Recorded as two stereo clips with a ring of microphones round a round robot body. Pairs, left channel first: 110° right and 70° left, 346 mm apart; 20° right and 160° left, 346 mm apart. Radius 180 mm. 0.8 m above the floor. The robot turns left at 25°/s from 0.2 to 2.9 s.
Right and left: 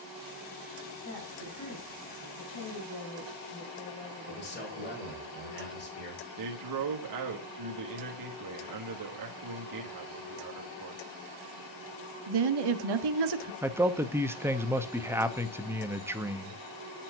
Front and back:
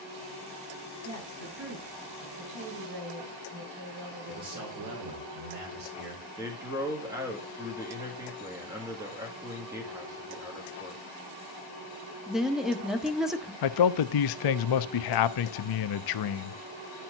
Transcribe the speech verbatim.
The self-leveling in Atmosphere. They drove out through the inner gateway and under the echoing gatehouse of the outer court. Then, if nothing has occurred. I felt that these things must be happening to me in a dream.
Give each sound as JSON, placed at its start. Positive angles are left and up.
{"t": 1.0, "sound": "a woman speaking", "azimuth_deg": -150, "distance_m": 4.5}
{"t": 2.4, "sound": "a woman speaking", "azimuth_deg": -165, "distance_m": 6.5}
{"t": 4.3, "sound": "a man speaking", "azimuth_deg": -170, "distance_m": 4.0}
{"t": 6.4, "sound": "a man speaking", "azimuth_deg": 80, "distance_m": 1.7}
{"t": 12.3, "sound": "a woman speaking", "azimuth_deg": 70, "distance_m": 1.1}
{"t": 13.6, "sound": "a man speaking", "azimuth_deg": -15, "distance_m": 0.7}